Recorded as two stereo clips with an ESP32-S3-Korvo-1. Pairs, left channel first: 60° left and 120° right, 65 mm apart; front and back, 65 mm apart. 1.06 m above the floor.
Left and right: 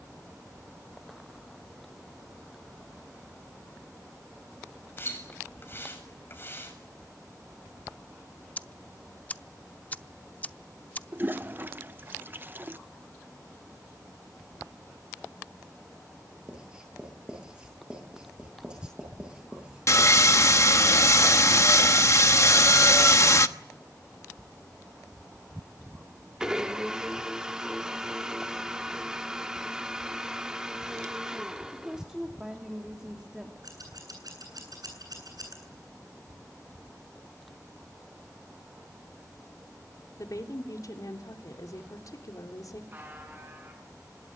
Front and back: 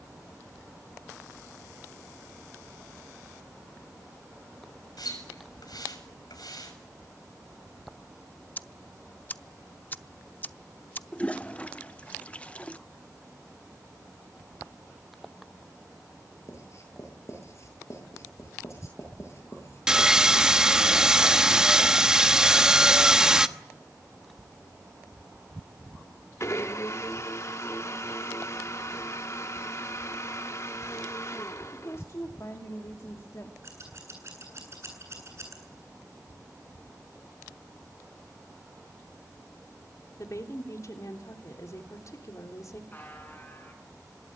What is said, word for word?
Finding losing step. The bathing beach at Nantucket is a particularly safe one.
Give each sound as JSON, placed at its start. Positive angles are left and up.
{"t": 5.0, "sound": "a splash", "azimuth_deg": 5, "distance_m": 6.5}
{"t": 8.6, "sound": "ticking", "azimuth_deg": 20, "distance_m": 0.6}
{"t": 11.1, "sound": "a toilet flushing", "azimuth_deg": -70, "distance_m": 0.6}
{"t": 16.5, "sound": "writing", "azimuth_deg": -45, "distance_m": 9.5}
{"t": 19.9, "sound": "sawing", "azimuth_deg": 100, "distance_m": 1.0}
{"t": 26.4, "sound": "a blender", "azimuth_deg": -40, "distance_m": 1.6}
{"t": 31.7, "sound": "a woman speaking", "azimuth_deg": -40, "distance_m": 2.5}
{"t": 33.6, "sound": "scissors", "azimuth_deg": -135, "distance_m": 9.0}
{"t": 40.2, "sound": "a woman speaking", "azimuth_deg": 35, "distance_m": 3.0}
{"t": 42.9, "sound": "a buzzer", "azimuth_deg": -65, "distance_m": 8.0}